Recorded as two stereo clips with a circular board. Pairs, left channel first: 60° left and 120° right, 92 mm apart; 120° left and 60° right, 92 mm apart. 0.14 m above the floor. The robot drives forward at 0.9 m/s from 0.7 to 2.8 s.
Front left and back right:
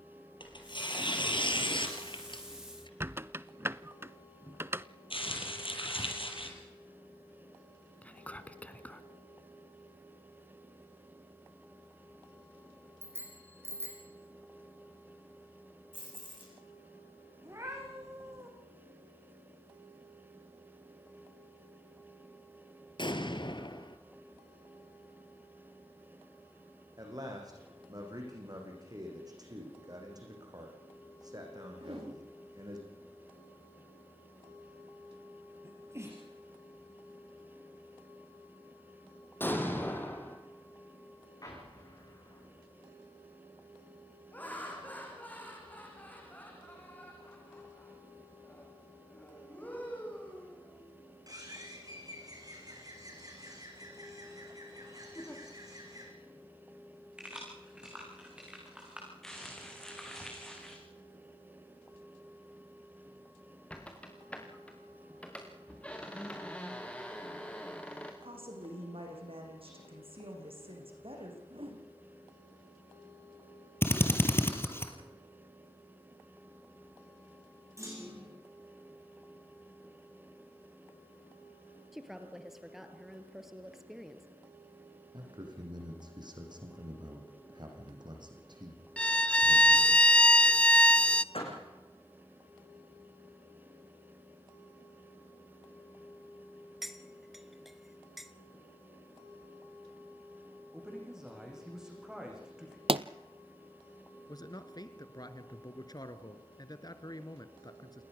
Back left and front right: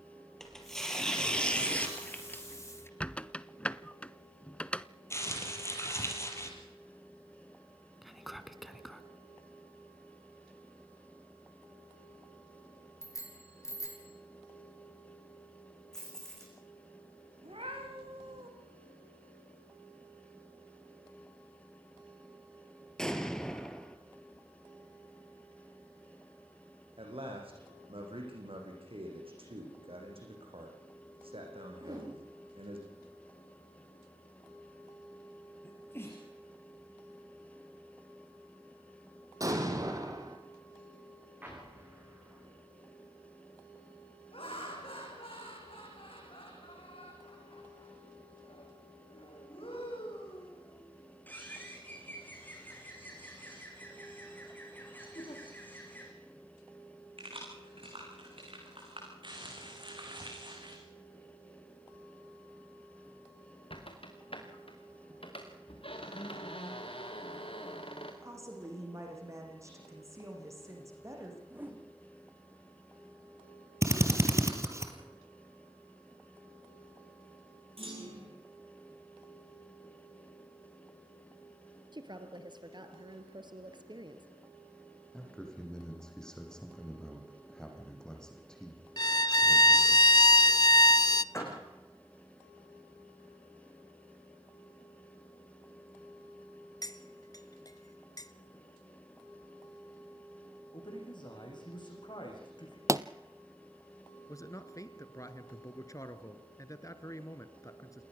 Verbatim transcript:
At last, Mavriki Mavrikevich, too, got into the cart, sat down heavily, and as She probably has forgotten her own personal experience. After a few minutes, he said something about having a glass of tea. Opening his eyes, he was surprised to... Was it not fate that brought him to Bogucharovo, and at that very moment, thought Princess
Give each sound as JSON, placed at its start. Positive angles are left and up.
{"t": 0.4, "sound": "tearing paper", "azimuth_deg": 35, "distance_m": 4.0}
{"t": 3.0, "sound": "a squeak", "azimuth_deg": -170, "distance_m": 0.5}
{"t": 5.1, "sound": "crumpling", "azimuth_deg": 60, "distance_m": 4.5}
{"t": 8.0, "sound": "whispering", "azimuth_deg": 30, "distance_m": 1.7}
{"t": 13.0, "sound": "a bicycle bell", "azimuth_deg": 175, "distance_m": 5.0}
{"t": 15.9, "sound": "keys jangling", "azimuth_deg": 35, "distance_m": 8.5}
{"t": 17.4, "sound": "a cat meowing", "azimuth_deg": -60, "distance_m": 5.0}
{"t": 23.0, "sound": "an explosion", "azimuth_deg": 35, "distance_m": 1.8}
{"t": 27.0, "sound": "a man speaking", "azimuth_deg": -75, "distance_m": 7.5}
{"t": 31.8, "sound": "a whoosh", "azimuth_deg": -110, "distance_m": 9.0}
{"t": 35.6, "sound": "a sneeze", "azimuth_deg": -175, "distance_m": 3.5}
{"t": 39.4, "sound": "an explosion", "azimuth_deg": -10, "distance_m": 3.5}
{"t": 41.4, "sound": "an explosion", "azimuth_deg": 10, "distance_m": 8.0}
{"t": 44.3, "sound": "laughter", "azimuth_deg": 130, "distance_m": 7.5}
{"t": 51.3, "sound": "a bird", "azimuth_deg": -170, "distance_m": 4.5}
{"t": 55.1, "sound": "a giggle", "azimuth_deg": 130, "distance_m": 5.5}
{"t": 57.2, "sound": "keys jangling", "azimuth_deg": -40, "distance_m": 8.5}
{"t": 59.2, "sound": "crumpling", "azimuth_deg": -25, "distance_m": 6.0}
{"t": 63.7, "sound": "a squeak", "azimuth_deg": 135, "distance_m": 4.5}
{"t": 68.2, "sound": "a woman speaking", "azimuth_deg": -120, "distance_m": 8.0}
{"t": 71.5, "sound": "a whoosh", "azimuth_deg": -130, "distance_m": 3.0}
{"t": 73.8, "sound": "a drill", "azimuth_deg": -5, "distance_m": 3.0}
{"t": 77.8, "sound": "a clunk", "azimuth_deg": -60, "distance_m": 6.5}
{"t": 81.9, "sound": "a woman speaking", "azimuth_deg": -35, "distance_m": 2.5}
{"t": 85.1, "sound": "a man speaking", "azimuth_deg": -160, "distance_m": 6.5}
{"t": 89.0, "sound": "a violin", "azimuth_deg": 135, "distance_m": 0.7}
{"t": 91.3, "sound": "a door slam", "azimuth_deg": 60, "distance_m": 7.0}
{"t": 96.8, "sound": "cutlery clinking", "azimuth_deg": 150, "distance_m": 1.2}
{"t": 100.7, "sound": "a man speaking", "azimuth_deg": 155, "distance_m": 8.0}
{"t": 102.9, "sound": "a pop", "azimuth_deg": -115, "distance_m": 0.7}
{"t": 104.3, "sound": "a man speaking", "azimuth_deg": 80, "distance_m": 1.7}